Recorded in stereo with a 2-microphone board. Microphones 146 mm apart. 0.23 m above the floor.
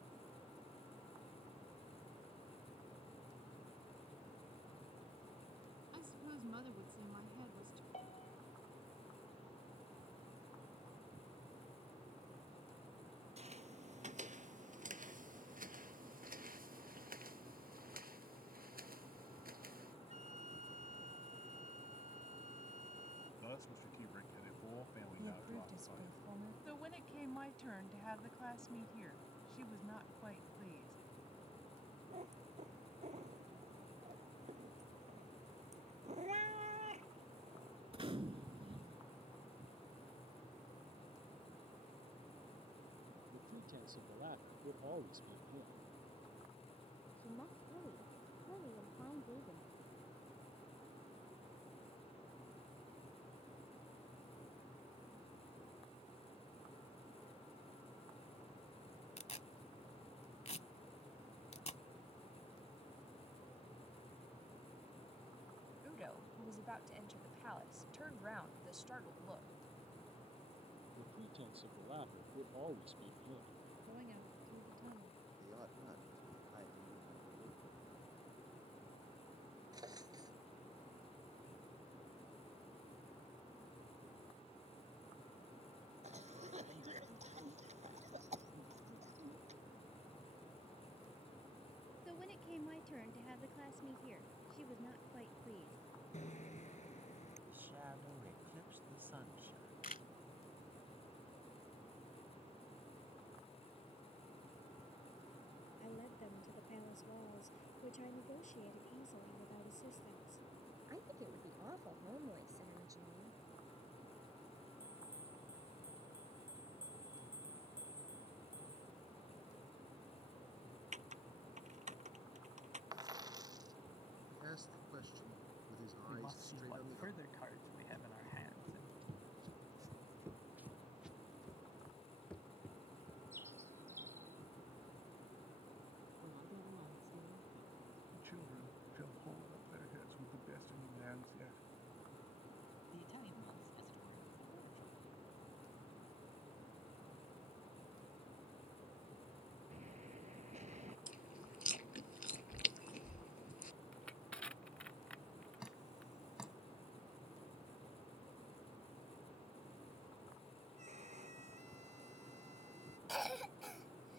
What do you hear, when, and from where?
5.9 s a woman speaking: 40° right (ahead or behind)
7.9 s a piano: 55° left (ahead or behind)
13.4 s footsteps: 50° right (ahead or behind); by 19.9 s 85° right
20.1 s a flute: 50° right (ahead or behind)
23.4 s a man speaking: 20° left (ahead or behind)
25.2 s a woman speaking: 25° right (ahead or behind)
26.6 s a woman speaking: 5° left (ahead or behind)
32.1 s a cat meowing: 50° right (ahead or behind)
37.9 s a gunshot: 40° right (ahead or behind)
43.3 s a man speaking: 75° right (ahead or behind)
47.2 s a woman speaking: 10° left (ahead or behind)
59.2 s tearing paper: 50° left (ahead or behind)
65.8 s a woman speaking: 5° right (ahead or behind)
71.0 s a man speaking: 40° right (ahead or behind)
73.9 s a woman speaking: 70° right (ahead or behind)
75.4 s a man speaking: 25° right (ahead or behind)
79.7 s a drawer: 30° right (ahead or behind)
86.0 s a cough: 50° right (ahead or behind)
92.0 s a woman speaking: 5° left (ahead or behind)
96.1 s a bicycle bell: 55° left (ahead or behind)
97.5 s a woman speaking: 15° right (ahead or behind)
99.8 s a camera shutter: 75° left (ahead or behind)
105.8 s a woman speaking: 60° left (ahead or behind)
110.9 s a woman speaking: 20° right (ahead or behind)
114.8 s a bell: 70° right (ahead or behind)
120.9 s typing on a keyboard: 55° right (ahead or behind)
122.9 s a dropped coin: 25° right (ahead or behind)
124.3 s a man speaking: 30° right (ahead or behind)
126.1 s a man speaking: 20° left (ahead or behind)
127.9 s running footsteps: 60° right (ahead or behind); by 133.2 s 15° left (ahead or behind)
133.3 s a bird: 15° right (ahead or behind)
136.2 s a woman speaking: 50° right (ahead or behind)
138.1 s a man speaking: 15° right (ahead or behind)
142.9 s a man speaking: 45° left (ahead or behind)
149.7 s an explosion: 50° right (ahead or behind)
151.1 s chewing: 70° left (ahead or behind)
153.9 s crushing: 10° left (ahead or behind)
155.6 s dripping: 5° right (ahead or behind)
160.8 s a violin: 50° right (ahead or behind)
163.1 s a cough: centre (ahead or behind)